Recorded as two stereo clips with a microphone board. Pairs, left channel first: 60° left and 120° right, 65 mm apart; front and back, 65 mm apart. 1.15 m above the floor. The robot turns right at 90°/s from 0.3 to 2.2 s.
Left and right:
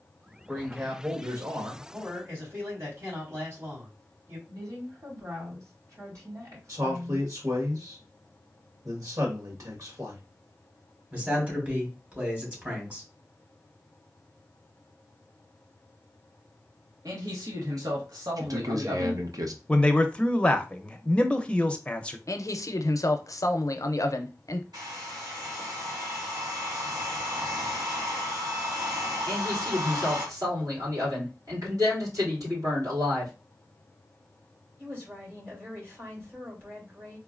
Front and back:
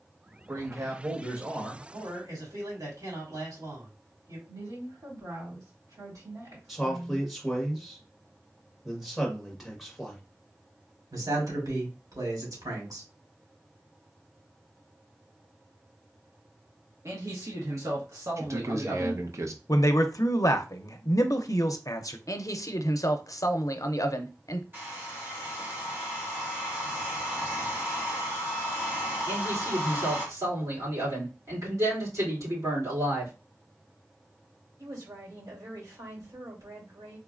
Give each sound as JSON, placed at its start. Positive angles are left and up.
{"t": 0.5, "sound": "a man speaking", "azimuth_deg": 135, "distance_m": 0.9}
{"t": 1.9, "sound": "a man speaking", "azimuth_deg": 170, "distance_m": 3.0}
{"t": 4.5, "sound": "a woman speaking", "azimuth_deg": -155, "distance_m": 3.0}
{"t": 6.7, "sound": "a man speaking", "azimuth_deg": -90, "distance_m": 1.7}
{"t": 11.1, "sound": "a man speaking", "azimuth_deg": 175, "distance_m": 2.0}
{"t": 17.1, "sound": "a man speaking", "azimuth_deg": -145, "distance_m": 1.1}
{"t": 18.4, "sound": "a man speaking", "azimuth_deg": -140, "distance_m": 0.8}
{"t": 19.7, "sound": "a man speaking", "azimuth_deg": -10, "distance_m": 0.6}
{"t": 22.3, "sound": "a man speaking", "azimuth_deg": 30, "distance_m": 0.5}
{"t": 24.7, "sound": "a hair dryer", "azimuth_deg": -125, "distance_m": 1.6}
{"t": 29.3, "sound": "a man speaking", "azimuth_deg": -145, "distance_m": 3.0}
{"t": 34.8, "sound": "a woman speaking", "azimuth_deg": -170, "distance_m": 2.5}